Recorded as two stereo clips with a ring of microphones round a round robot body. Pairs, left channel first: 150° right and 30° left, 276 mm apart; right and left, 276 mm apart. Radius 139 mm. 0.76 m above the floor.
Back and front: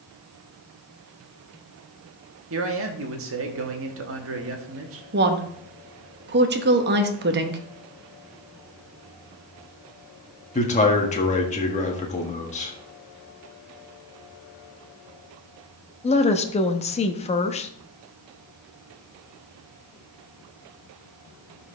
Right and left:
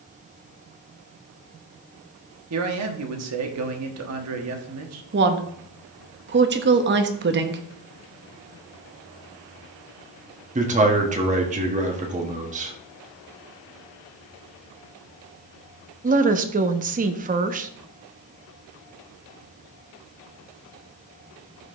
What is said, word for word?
Here I am, he would say, going into Andrei Yefimych. What? Portugal iced pudding. Too tired to write geographical notes. Let us go and see first.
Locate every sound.
2.5 s a man speaking: 65° left, 1.4 m
5.1 s a woman speaking: 60° left, 0.9 m
10.6 s a man speaking: 150° left, 1.5 m
16.0 s a woman speaking: 145° left, 0.7 m